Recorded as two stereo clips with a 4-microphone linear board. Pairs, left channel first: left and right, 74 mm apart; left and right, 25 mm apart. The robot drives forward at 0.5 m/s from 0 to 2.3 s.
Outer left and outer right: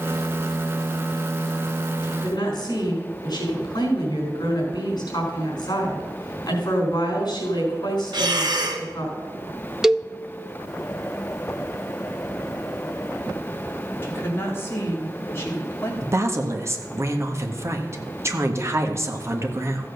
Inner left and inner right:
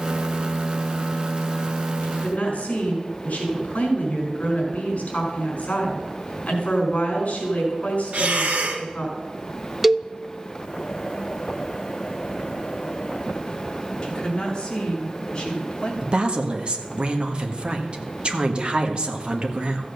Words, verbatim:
In that scene, and she could plainly hear the grown-up beings talking outside, and for a while she lay quite still and thought. She could not see, and she could plainly. Basilisk ran off in fright, trying to hide herself underground.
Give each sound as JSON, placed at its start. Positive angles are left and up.
{"t": 2.0, "sound": "a woman speaking", "side_deg": 60, "distance_m": 4.5}
{"t": 8.1, "sound": "breathing", "side_deg": -65, "distance_m": 1.4}
{"t": 9.8, "sound": "a cowbell", "side_deg": -5, "distance_m": 0.6}
{"t": 14.0, "sound": "a woman speaking", "side_deg": 30, "distance_m": 3.0}
{"t": 16.0, "sound": "a woman speaking", "side_deg": -35, "distance_m": 1.5}